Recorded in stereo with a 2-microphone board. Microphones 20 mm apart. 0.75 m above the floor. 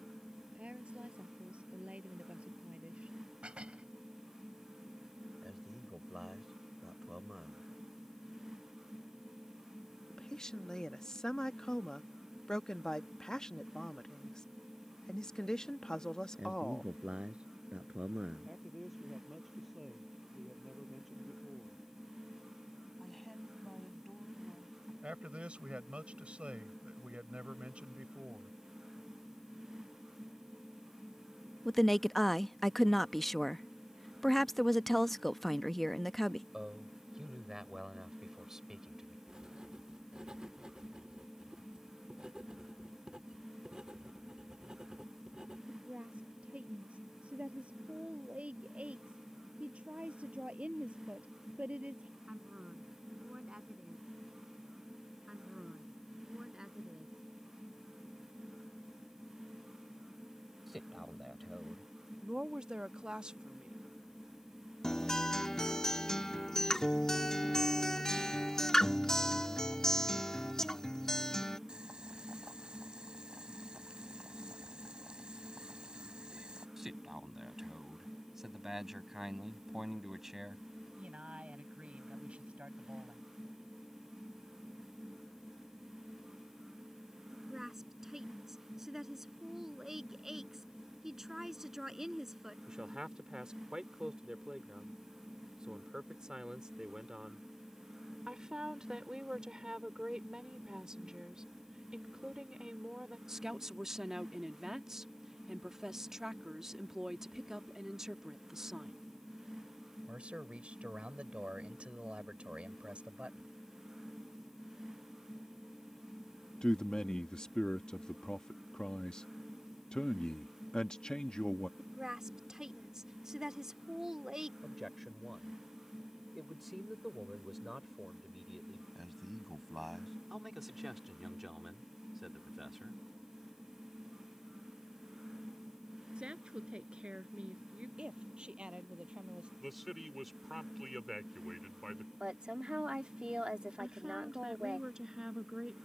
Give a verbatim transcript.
Pare and slice apples or lay them in a buttered pie dish. As the eagle flies about twelve miles. Patiently in a semi-coma, broken by passionate vomitings, and his condition puzzled us As all. As the eagle flies about twelve miles. After this, we have much to say we have never mentioned before. I hand my adored wife. After this, we had much to say that we had never mentioned before. With the naked eye, I could not be sure. Perhaps there was a telescope finder here in the cubby. Oh, you knew that well enough before speaking to me. The grasp tightens so that his whole leg aches. He tries to draw in his foot, but it is... I'm ruined. Ruined as it is. I'm ruined. Ruined as it is. Sit down there, Toad. Nor was there a class for me. Sit down there, Toad, said the Badger kindly, pointing to a chair. He and I had agreed that we should start the bowling. The grasp tightens so that his whole leg aches. He tries to draw in his foot. We shall have to pass quite close to their playground. So in perfect silence, they went on. I found that we were to have a great many passengers, including a more than... Scouts were sent out in advance, and professed trackers employed to pick up and interpret the sign. Mercer reached around the door into the laboratory and pressed a button. To the many the spirit of the prophet cries, turn ye, and change your way. Grasp tightens, so that his whole leg... Objection one. It would seem that the woman was not formed immediately. As the eagle flies. I'll make a suggestion, young gentlemen, said the professor. Zanch will take care of me if you... If, she added with a tremulous... The city was promptly evacuated by the... But somehow I feel as if I, I could not go away. We were to have a great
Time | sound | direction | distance
0.6 | a woman speaking | 75° right (ahead or behind) | ?
3.4 | dishes clattering | 70° right (ahead or behind) | ?
5.4 | a man speaking | 15° right (ahead or behind) | ?
10.1 | a woman speaking | 30° left (ahead or behind) | ?
16.4 | a man speaking | 60° right (ahead or behind) | ?
18.4 | a man speaking | 5° right (ahead or behind) | ?
23.0 | a woman speaking | 5° left (ahead or behind) | ?
25.0 | a man speaking | 75° right (ahead or behind) | ?
31.6 | a woman speaking | 5° left (ahead or behind) | ?
36.5 | a man speaking | 25° right (ahead or behind) | ?
39.3 | writing | 45° right (ahead or behind) | ?
45.7 | a woman speaking | 85° right | ?
52.3 | a woman speaking | 50° right (ahead or behind) | ?
55.3 | a woman speaking | 35° right (ahead or behind) | ?
60.7 | a man speaking | 5° right (ahead or behind) | ?
62.2 | a woman speaking | 45° right (ahead or behind) | ?
64.8 | a guitar | 25° left (ahead or behind) | ?
71.7 | boiling | 50° right (ahead or behind) | ?
76.8 | a man speaking | 20° right (ahead or behind) | ?
81.0 | a man speaking | 80° right | ?
87.3 | a woman speaking | 15° right (ahead or behind) | ?
92.7 | a man speaking | 40° right (ahead or behind) | ?
98.3 | a woman speaking | 35° right (ahead or behind) | ?
103.3 | a woman speaking | 25° right (ahead or behind) | ?
110.1 | a man speaking | 80° right | ?
116.6 | a man speaking | 45° left (ahead or behind) | ?
121.8 | a woman speaking | 30° right (ahead or behind) | ?
124.6 | a man speaking | 5° right (ahead or behind) | ?
128.9 | a man speaking | 5° right (ahead or behind) | ?
130.3 | a man speaking | 10° right (ahead or behind) | ?
136.2 | a woman speaking | 55° right (ahead or behind) | ?
138.0 | a woman speaking | 55° right (ahead or behind) | ?
139.6 | a man speaking | 5° right (ahead or behind) | ?
142.2 | a woman speaking | 55° right (ahead or behind) | ?
143.8 | a woman speaking | 30° right (ahead or behind) | ?